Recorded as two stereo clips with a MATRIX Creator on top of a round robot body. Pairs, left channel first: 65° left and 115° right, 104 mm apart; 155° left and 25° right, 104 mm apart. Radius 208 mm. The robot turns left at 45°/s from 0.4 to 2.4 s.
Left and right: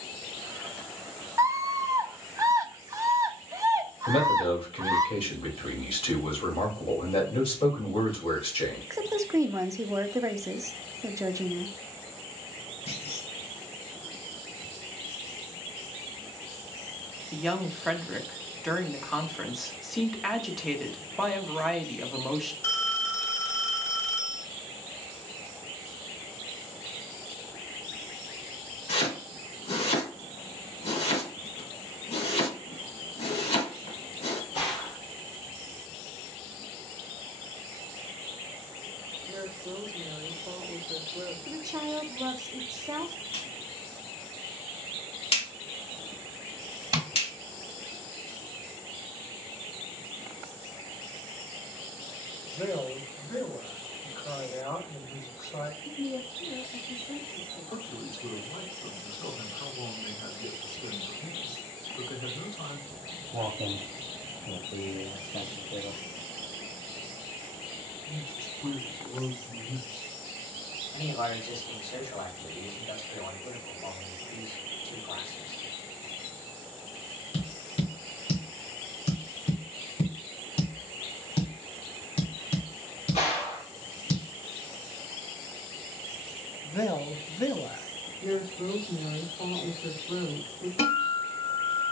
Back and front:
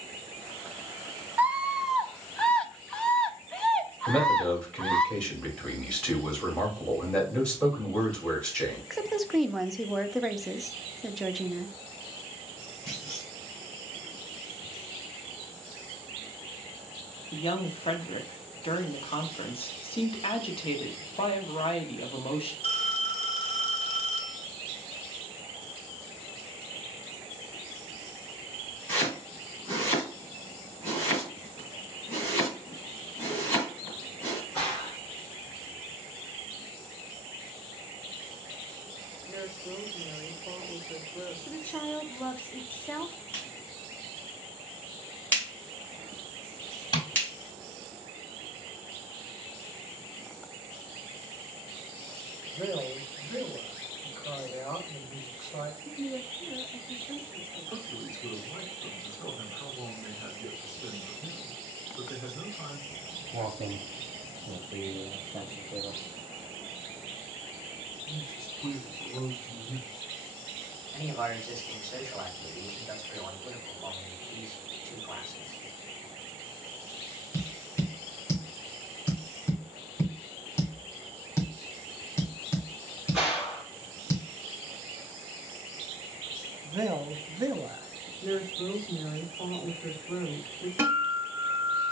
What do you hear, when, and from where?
1.4 s a scream: 85° right, 0.8 m; by 5.1 s 130° right, 0.8 m
4.1 s a man speaking: 75° left, 2 m
8.9 s a woman speaking: 110° right, 0.8 m
12.9 s a clunk: 70° left, 2 m
17.3 s a woman speaking: 160° left, 1.1 m
22.6 s a phone ringing: 130° left, 1.1 m
28.9 s chopping: 85° left, 2 m
34.5 s a gunshot: 90° left, 2.5 m
39.3 s a woman speaking: 95° right, 1.2 m
41.5 s a woman speaking: 135° right, 1.0 m
43.3 s a clap: 85° left, 2.5 m
46.9 s tapping: 160° right, 1.5 m
52.5 s a man speaking: 115° left, 2.0 m
55.9 s a woman speaking: 50° left, 1.6 m
57.7 s a man speaking: 95° left, 2.5 m
62.9 s footsteps: 80° right, 1.0 m; by 69.1 s 75° left, 3 m
68.1 s a man speaking: 100° left, 2.5 m
70.9 s a man speaking: 80° left, 3 m
77.3 s tapping: 90° left, 2 m
83.1 s a gunshot: 70° left, 2.5 m
86.7 s a man speaking: 20° left, 0.9 m
88.2 s a woman speaking: 95° left, 2.5 m
90.8 s a guitar: 45° left, 0.7 m